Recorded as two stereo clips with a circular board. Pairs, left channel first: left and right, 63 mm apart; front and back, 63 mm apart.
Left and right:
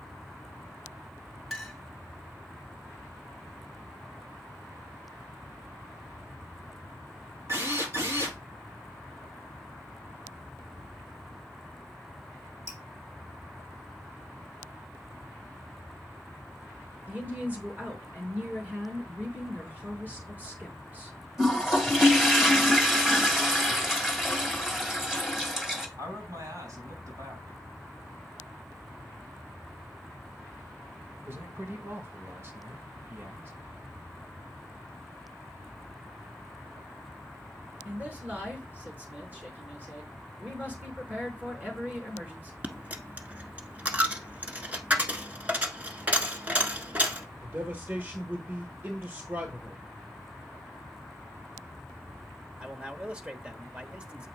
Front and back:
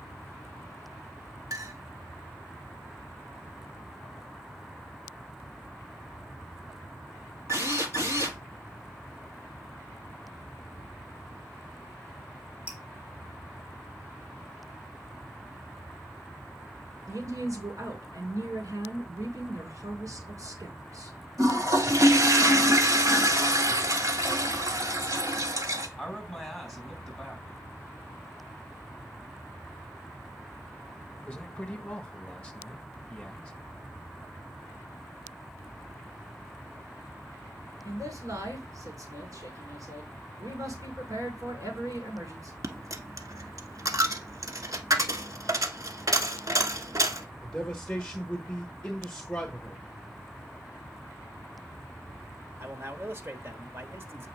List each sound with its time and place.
1.5 s a clink: straight behind, 1.9 m
7.5 s a drill: 135° right, 5 m
12.7 s dripping: 120° right, 2.5 m
17.1 s a woman speaking: 155° right, 3.5 m
21.4 s a toilet flushing: 175° right, 1.8 m
26.0 s a man speaking: 90° right, 3.5 m
31.2 s a man speaking: 65° right, 1.7 m
37.9 s a man speaking: 155° right, 4 m
42.6 s a dropped coin: 155° right, 1.1 m
47.4 s a man speaking: 70° right, 1.3 m
52.6 s a man speaking: 155° right, 1.1 m